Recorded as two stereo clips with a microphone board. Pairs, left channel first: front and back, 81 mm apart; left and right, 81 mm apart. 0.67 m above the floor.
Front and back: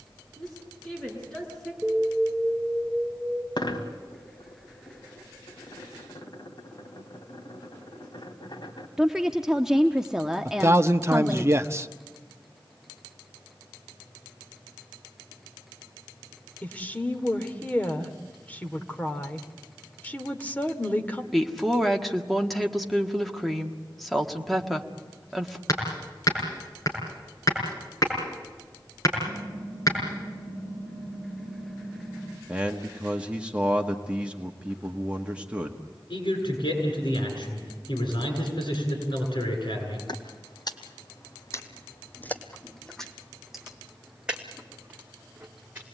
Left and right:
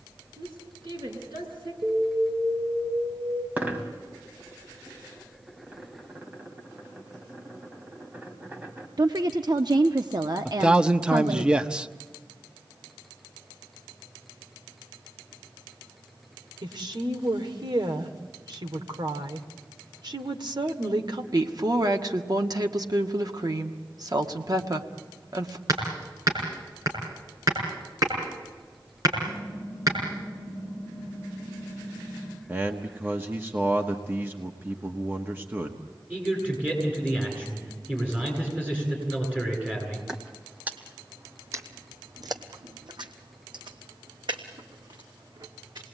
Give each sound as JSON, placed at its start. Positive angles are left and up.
{"t": 0.4, "sound": "a woman speaking", "azimuth_deg": -85, "distance_m": 8.5}
{"t": 1.8, "sound": "an alarm", "azimuth_deg": -85, "distance_m": 5.0}
{"t": 3.6, "sound": "a dropped coin", "azimuth_deg": -20, "distance_m": 2.0}
{"t": 9.0, "sound": "a woman speaking", "azimuth_deg": -100, "distance_m": 0.8}
{"t": 10.4, "sound": "a man speaking", "azimuth_deg": -160, "distance_m": 0.9}
{"t": 16.6, "sound": "a woman speaking", "azimuth_deg": -70, "distance_m": 1.7}
{"t": 21.3, "sound": "a woman speaking", "azimuth_deg": -90, "distance_m": 1.5}
{"t": 25.7, "sound": "hammering", "azimuth_deg": -45, "distance_m": 6.0}
{"t": 29.2, "sound": "typing on a keyboard", "azimuth_deg": -50, "distance_m": 7.0}
{"t": 32.5, "sound": "a man speaking", "azimuth_deg": -120, "distance_m": 1.3}
{"t": 36.1, "sound": "a man speaking", "azimuth_deg": -20, "distance_m": 9.0}
{"t": 40.1, "sound": "footsteps", "azimuth_deg": -10, "distance_m": 1.6}